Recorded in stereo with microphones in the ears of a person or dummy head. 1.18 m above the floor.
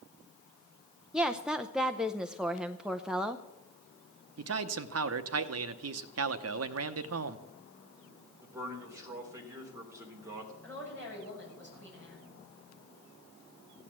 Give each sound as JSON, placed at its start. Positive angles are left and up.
{"t": 1.1, "sound": "a woman speaking", "side_deg": 0, "distance_m": 0.5}
{"t": 4.4, "sound": "a man speaking", "side_deg": -65, "distance_m": 0.7}
{"t": 8.4, "sound": "a man speaking", "side_deg": -15, "distance_m": 2.5}
{"t": 10.6, "sound": "a woman speaking", "side_deg": 15, "distance_m": 6.5}